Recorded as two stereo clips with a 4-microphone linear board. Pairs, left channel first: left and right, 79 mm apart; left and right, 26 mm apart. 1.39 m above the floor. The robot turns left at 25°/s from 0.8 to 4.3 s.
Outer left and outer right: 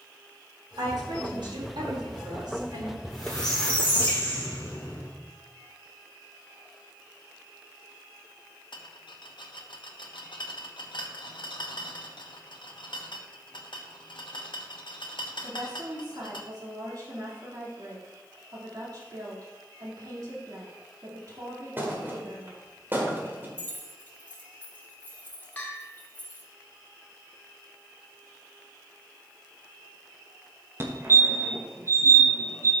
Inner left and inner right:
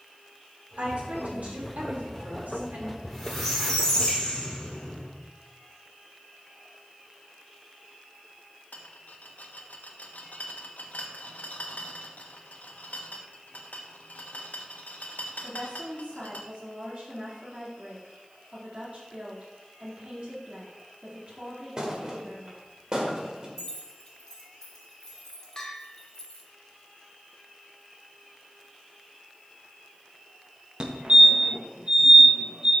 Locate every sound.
0.8 s a woman speaking: 70° right, 4.5 m; by 2.9 s 120° right, 4.5 m
3.0 s a squeak: straight behind, 3.5 m; by 5.2 s 150° left, 3.5 m
8.7 s a rattle: 75° left (ahead or behind), 1.1 m
15.4 s a woman speaking: 50° right (ahead or behind), 4.5 m
21.8 s a thud: 25° right (ahead or behind), 1.8 m
23.6 s keys jangling: 25° left (ahead or behind), 4.5 m
25.6 s a bell: 15° left (ahead or behind), 1.8 m
30.8 s a fire alarm: 30° right (ahead or behind), 1.1 m